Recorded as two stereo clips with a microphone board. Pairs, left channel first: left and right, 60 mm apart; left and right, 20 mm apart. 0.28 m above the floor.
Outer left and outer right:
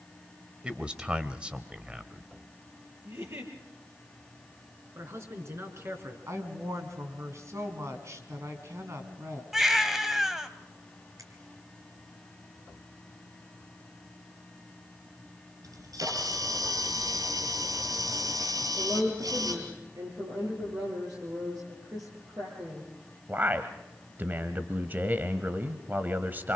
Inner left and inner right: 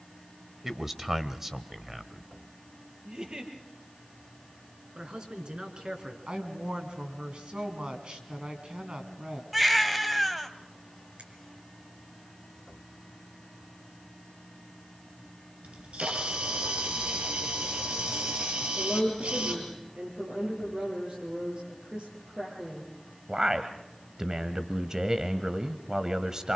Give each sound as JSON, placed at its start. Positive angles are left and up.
{"t": 0.6, "sound": "a man speaking", "side_deg": -20, "distance_m": 1.0}
{"t": 3.0, "sound": "a giggle", "side_deg": -45, "distance_m": 4.0}
{"t": 5.0, "sound": "a man speaking", "side_deg": -50, "distance_m": 3.5}
{"t": 6.3, "sound": "a woman speaking", "side_deg": -55, "distance_m": 3.0}
{"t": 9.5, "sound": "a baby crying", "side_deg": -5, "distance_m": 1.4}
{"t": 11.2, "sound": "a finger snap", "side_deg": -75, "distance_m": 3.0}
{"t": 15.6, "sound": "a camera shutter", "side_deg": -80, "distance_m": 3.5}
{"t": 18.8, "sound": "a woman speaking", "side_deg": -70, "distance_m": 7.0}
{"t": 23.3, "sound": "a man speaking", "side_deg": -35, "distance_m": 1.0}